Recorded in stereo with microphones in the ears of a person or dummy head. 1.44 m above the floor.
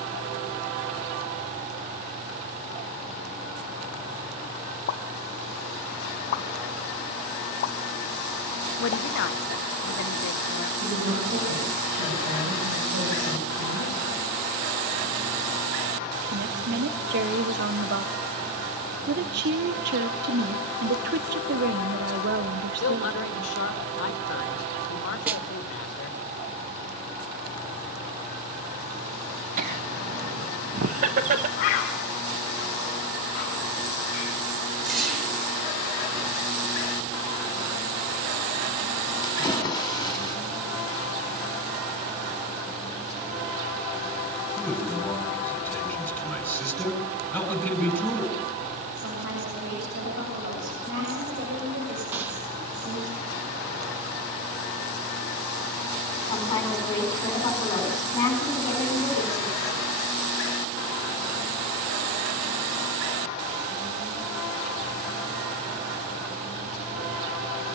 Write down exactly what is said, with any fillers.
What do you not? The next minute, Jerry was on the bottle. With a cheery chirp to me and a twitch of the rein that I well understood. Still muttering to Charlotte five times, he marched the food master. Attentions to my sister? How could they be true? Sometimes I reach to the buffaloes, massive sitting in the distance. Sometimes I reach to the buffaloes, massive sitting in the distance.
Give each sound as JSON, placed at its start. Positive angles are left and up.
{"t": 4.9, "sound": "a pop", "side_deg": 35, "distance_m": 1.5}
{"t": 8.8, "sound": "a woman speaking", "side_deg": 55, "distance_m": 1.5}
{"t": 10.8, "sound": "a woman speaking", "side_deg": -85, "distance_m": 8.0}
{"t": 16.3, "sound": "a woman speaking", "side_deg": -65, "distance_m": 1.1}
{"t": 22.8, "sound": "a man speaking", "side_deg": 80, "distance_m": 2.0}
{"t": 25.3, "sound": "a snare drum", "side_deg": -5, "distance_m": 1.2}
{"t": 29.6, "sound": "laughter", "side_deg": -55, "distance_m": 1.2}
{"t": 31.6, "sound": "a bird", "side_deg": 40, "distance_m": 3.0}
{"t": 34.8, "sound": "a whoosh", "side_deg": 5, "distance_m": 7.5}
{"t": 39.2, "sound": "a splash", "side_deg": 30, "distance_m": 5.0}
{"t": 44.6, "sound": "a man speaking", "side_deg": 15, "distance_m": 10.0}
{"t": 49.0, "sound": "a woman speaking", "side_deg": -55, "distance_m": 9.0}
{"t": 52.1, "sound": "a gunshot", "side_deg": -5, "distance_m": 1.0}
{"t": 56.2, "sound": "a woman speaking", "side_deg": 25, "distance_m": 4.5}